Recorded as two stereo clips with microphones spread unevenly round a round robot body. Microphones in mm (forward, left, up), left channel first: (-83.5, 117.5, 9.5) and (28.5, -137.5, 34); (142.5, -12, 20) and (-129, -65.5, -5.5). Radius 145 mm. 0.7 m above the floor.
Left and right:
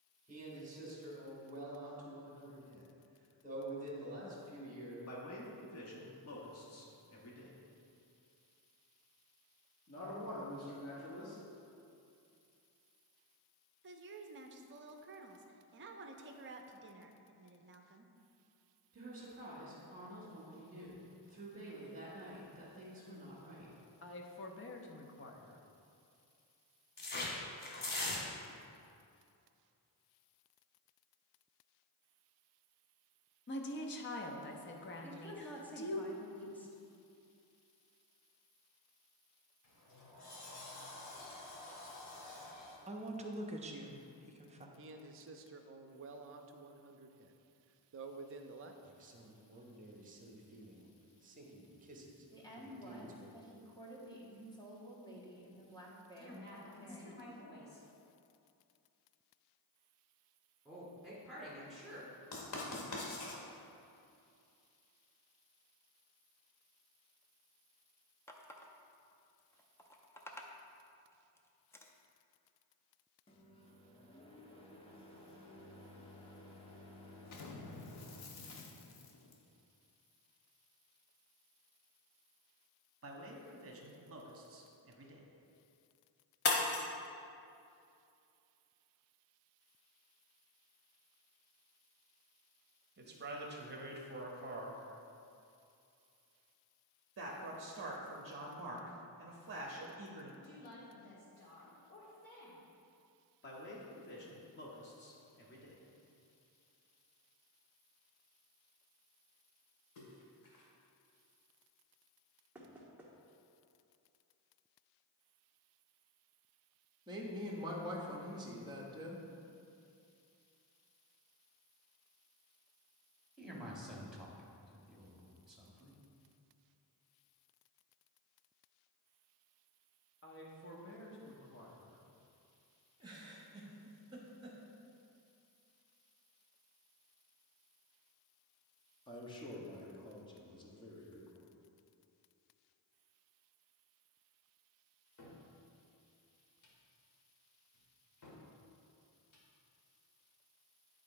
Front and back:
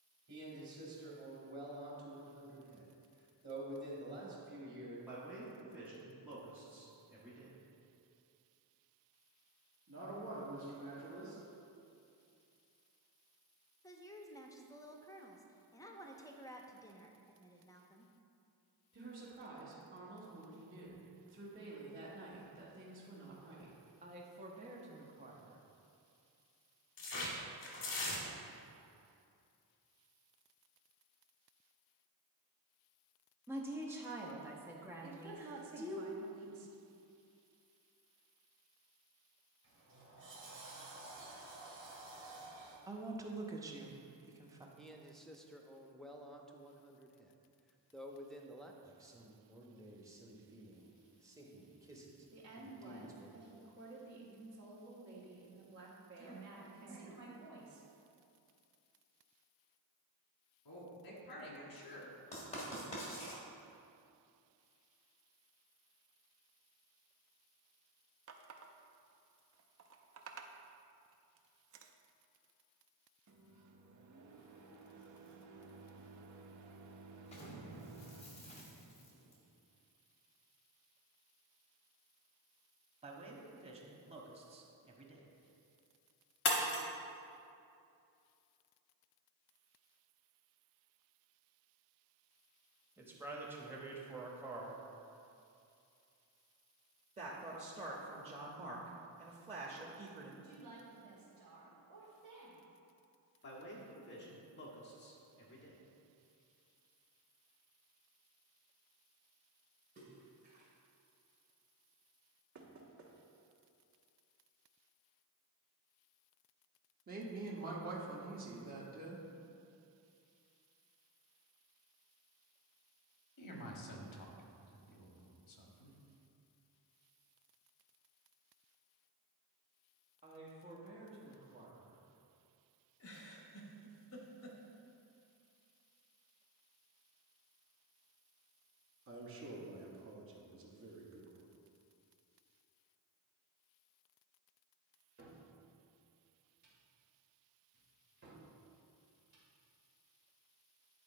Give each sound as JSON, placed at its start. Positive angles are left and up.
{"t": 0.3, "sound": "a man speaking", "azimuth_deg": -130, "distance_m": 2.0}
{"t": 5.1, "sound": "a man speaking", "azimuth_deg": 110, "distance_m": 1.3}
{"t": 9.9, "sound": "a man speaking", "azimuth_deg": 155, "distance_m": 1.6}
{"t": 13.8, "sound": "a woman speaking", "azimuth_deg": -65, "distance_m": 0.6}
{"t": 18.9, "sound": "a woman speaking", "azimuth_deg": -125, "distance_m": 1.6}
{"t": 24.0, "sound": "a man speaking", "azimuth_deg": 135, "distance_m": 0.8}
{"t": 27.0, "sound": "tearing paper", "azimuth_deg": 55, "distance_m": 1.1}
{"t": 33.5, "sound": "a woman speaking", "azimuth_deg": 120, "distance_m": 0.8}
{"t": 35.0, "sound": "a woman speaking", "azimuth_deg": -165, "distance_m": 1.1}
{"t": 39.6, "sound": "a sliding door", "azimuth_deg": 145, "distance_m": 1.7}
{"t": 42.9, "sound": "a woman speaking", "azimuth_deg": -115, "distance_m": 0.6}
{"t": 44.8, "sound": "a man speaking", "azimuth_deg": -85, "distance_m": 0.6}
{"t": 48.8, "sound": "a man speaking", "azimuth_deg": -110, "distance_m": 1.0}
{"t": 52.3, "sound": "a woman speaking", "azimuth_deg": -175, "distance_m": 1.5}
{"t": 56.2, "sound": "a woman speaking", "azimuth_deg": 165, "distance_m": 2.5}
{"t": 60.6, "sound": "a woman speaking", "azimuth_deg": 25, "distance_m": 1.6}
{"t": 62.3, "sound": "writing", "azimuth_deg": 80, "distance_m": 1.3}
{"t": 68.3, "sound": "a running tap", "azimuth_deg": -170, "distance_m": 0.6}
{"t": 73.3, "sound": "a microwave", "azimuth_deg": 180, "distance_m": 0.8}
{"t": 77.2, "sound": "an explosion", "azimuth_deg": 80, "distance_m": 0.8}
{"t": 83.0, "sound": "a man speaking", "azimuth_deg": -105, "distance_m": 1.1}
{"t": 86.5, "sound": "breaking glass", "azimuth_deg": 55, "distance_m": 0.8}
{"t": 93.0, "sound": "a man speaking", "azimuth_deg": -100, "distance_m": 1.0}
{"t": 97.2, "sound": "a man speaking", "azimuth_deg": -110, "distance_m": 0.8}
{"t": 100.4, "sound": "a woman speaking", "azimuth_deg": 170, "distance_m": 1.8}
{"t": 103.4, "sound": "a man speaking", "azimuth_deg": 65, "distance_m": 1.3}
{"t": 110.0, "sound": "a splash", "azimuth_deg": 130, "distance_m": 2.0}
{"t": 112.5, "sound": "knocking", "azimuth_deg": -155, "distance_m": 1.2}
{"t": 117.1, "sound": "a woman speaking", "azimuth_deg": -140, "distance_m": 1.0}
{"t": 123.4, "sound": "a man speaking", "azimuth_deg": 25, "distance_m": 1.2}
{"t": 130.2, "sound": "a man speaking", "azimuth_deg": 135, "distance_m": 1.5}
{"t": 133.0, "sound": "a giggle", "azimuth_deg": 10, "distance_m": 1.0}
{"t": 139.1, "sound": "a man speaking", "azimuth_deg": 180, "distance_m": 1.2}
{"t": 145.2, "sound": "a cupboard door", "azimuth_deg": 135, "distance_m": 1.6}